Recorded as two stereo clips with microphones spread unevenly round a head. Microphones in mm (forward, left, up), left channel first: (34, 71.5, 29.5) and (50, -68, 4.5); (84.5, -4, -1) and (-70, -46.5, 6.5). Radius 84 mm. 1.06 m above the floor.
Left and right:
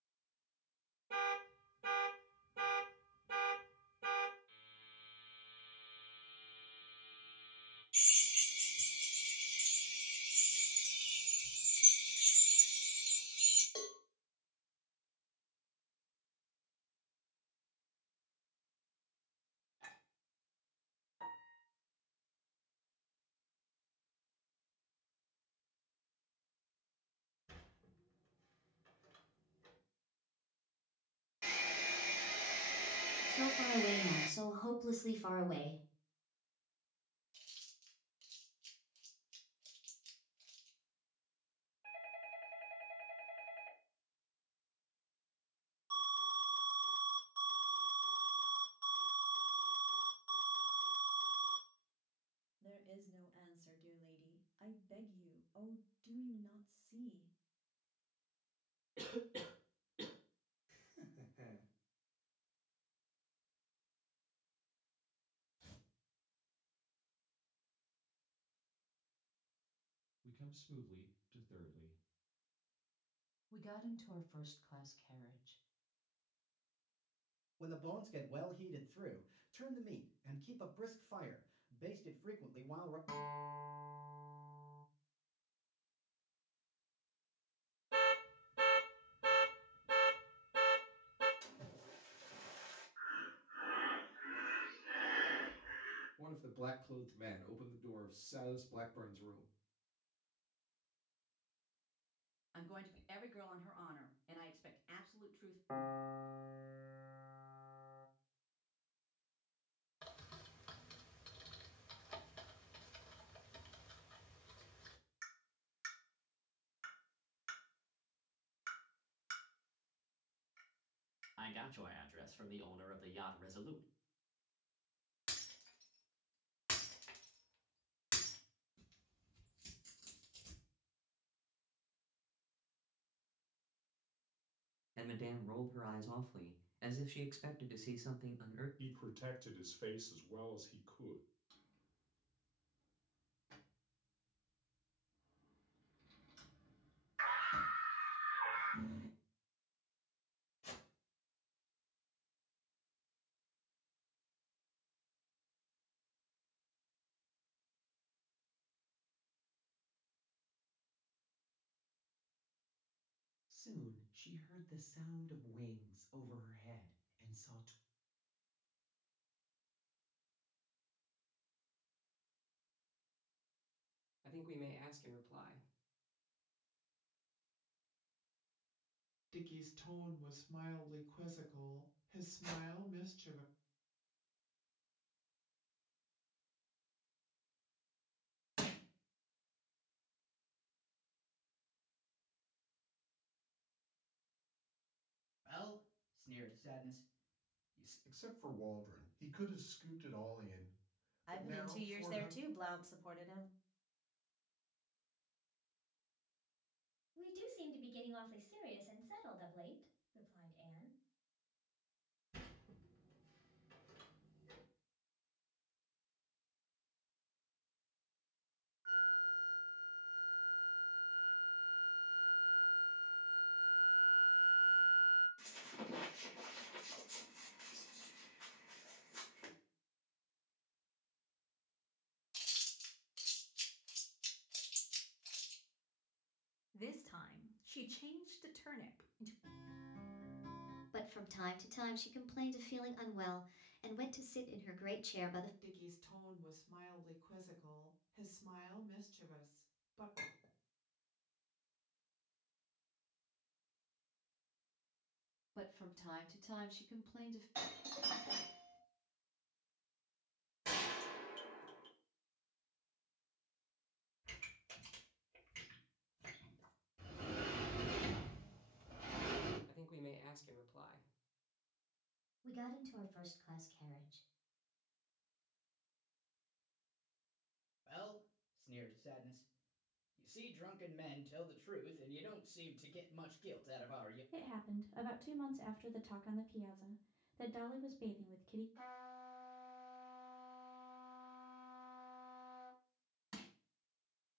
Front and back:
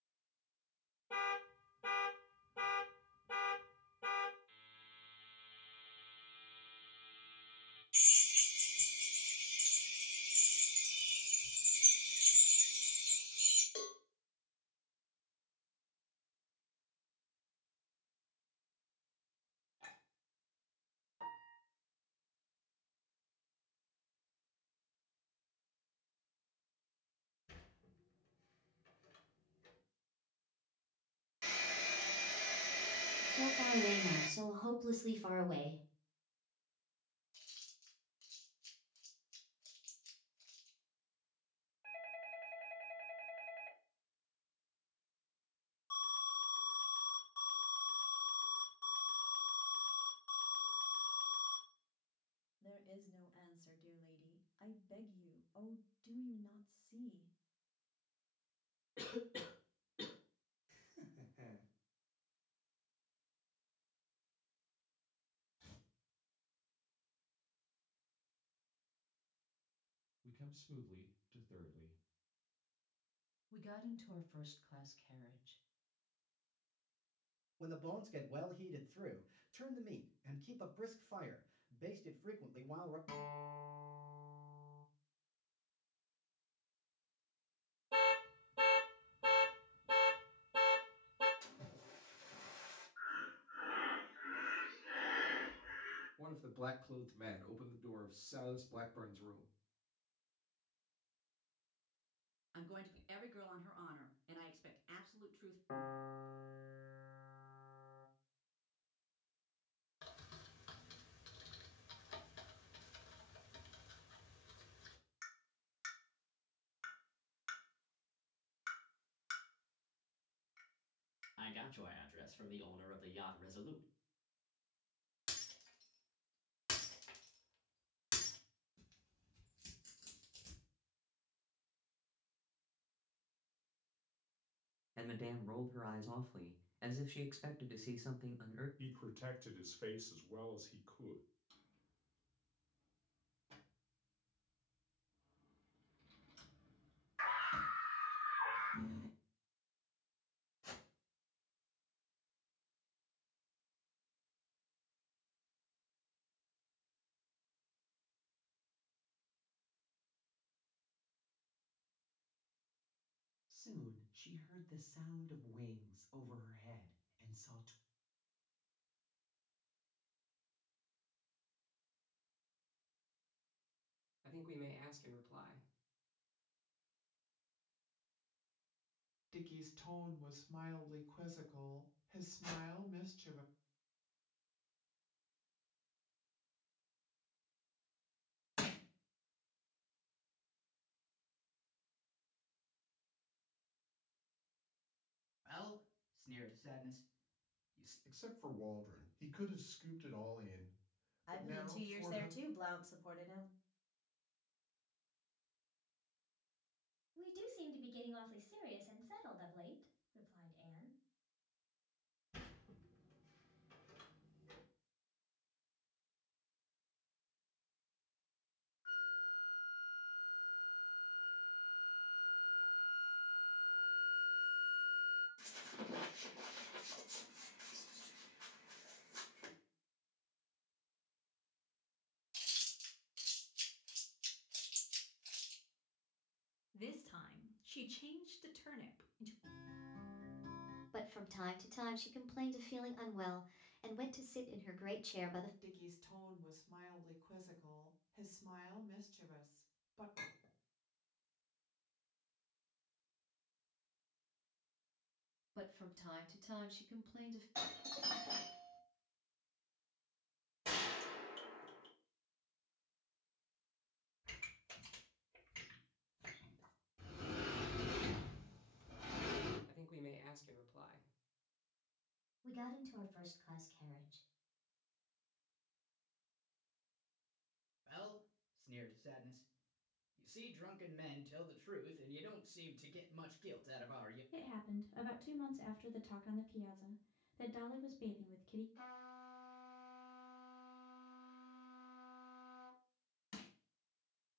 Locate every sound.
1.1 s an alarm: 65° right, 0.6 m
4.5 s a buzzer: 85° right, 1.7 m
7.9 s a drill: 130° right, 1.5 m
13.8 s a cowbell: 30° left, 0.7 m
19.8 s a clink: 115° right, 1.1 m
21.2 s a piano: 120° right, 0.8 m
27.5 s a sliding door: 10° right, 1.4 m
31.4 s a hair dryer: 160° right, 1.2 m
33.3 s a woman speaking: 165° left, 0.7 m
37.3 s chewing: 55° right, 1.0 m
41.8 s a doorbell: 80° right, 1.9 m
45.9 s an alarm: 45° right, 0.9 m
52.6 s a woman speaking: 45° right, 0.9 m
59.0 s a cough: 90° right, 1.2 m
60.7 s laughter: 125° right, 1.2 m
65.6 s tearing paper: 85° right, 1.9 m
70.2 s a man speaking: 115° right, 0.8 m
73.5 s a woman speaking: 30° left, 0.8 m
77.6 s a man speaking: 125° right, 0.8 m
83.1 s a guitar: 25° left, 0.6 m
87.9 s an alarm: 110° right, 0.5 m
91.4 s a splash: 55° right, 1.2 m
93.0 s breathing: 70° right, 1.3 m
96.2 s a man speaking: 80° right, 1.4 m
102.5 s a woman speaking: 165° right, 0.9 m
105.7 s a piano: straight ahead, 0.8 m
110.0 s a bird: 15° left, 0.6 m
115.2 s tapping: 80° right, 1.9 m
121.4 s a man speaking: 20° right, 1.4 m
125.3 s breaking glass: 55° left, 0.8 m
128.8 s tearing paper: 135° right, 0.9 m
135.0 s a man speaking: 85° right, 0.8 m
138.8 s a man speaking: 90° right, 0.7 m
141.5 s a drawer: 115° right, 0.9 m
147.2 s a scream: 70° right, 1.6 m
150.6 s a whoosh: 70° left, 0.8 m
163.5 s a woman speaking: 100° right, 1.5 m
174.2 s a man speaking: 140° right, 1.0 m
179.3 s a woman speaking: 80° right, 1.7 m
182.4 s a whoosh: 90° right, 1.9 m
188.6 s crushing: 70° right, 1.7 m
195.4 s a man speaking: 85° right, 2 m
198.1 s a man speaking: 75° right, 1.5 m
201.3 s a woman speaking: 20° right, 0.7 m
207.2 s a woman speaking: 95° right, 1.8 m
212.3 s a sliding door: 90° right, 2.0 m
218.8 s a flute: 35° right, 0.6 m
225.4 s a squeak: 170° left, 0.8 m
232.3 s chewing: 165° right, 1.0 m
236.7 s a woman speaking: 20° left, 0.6 m
239.4 s a guitar: 125° right, 1.2 m
240.9 s a woman speaking: 100° left, 0.5 m
245.6 s a woman speaking: 95° right, 1.5 m
250.2 s a clink: 15° right, 0.9 m
255.6 s a woman speaking: 155° right, 1.2 m
257.6 s a doorbell: 105° right, 0.6 m
260.6 s a gunshot: 110° right, 1.3 m
264.2 s a pop: 105° right, 1.5 m
267.0 s a sliding door: 95° right, 1.7 m
269.7 s a man speaking: 50° left, 0.6 m
272.4 s a woman speaking: 90° right, 1.8 m
277.9 s a man speaking: 170° left, 0.6 m
284.3 s a woman speaking: 10° right, 0.6 m
288.8 s a trumpet: 5° right, 1.1 m
293.3 s crushing: 15° right, 1.4 m